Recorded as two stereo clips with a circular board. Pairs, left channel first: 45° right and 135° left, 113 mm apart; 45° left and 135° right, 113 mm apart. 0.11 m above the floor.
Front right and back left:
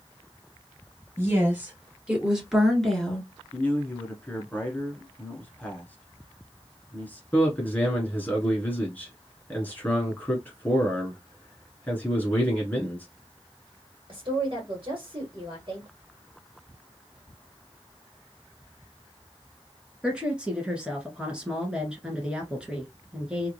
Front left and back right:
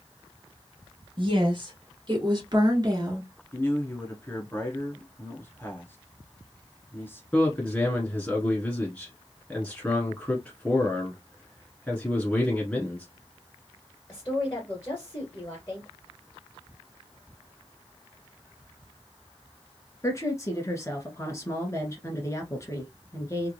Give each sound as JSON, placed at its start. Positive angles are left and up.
{"t": 1.2, "sound": "a woman speaking", "azimuth_deg": -160, "distance_m": 2.0}
{"t": 3.5, "sound": "a man speaking", "azimuth_deg": 10, "distance_m": 1.1}
{"t": 7.3, "sound": "a man speaking", "azimuth_deg": -5, "distance_m": 1.1}
{"t": 14.1, "sound": "a woman speaking", "azimuth_deg": 110, "distance_m": 1.9}
{"t": 20.0, "sound": "a woman speaking", "azimuth_deg": 65, "distance_m": 1.2}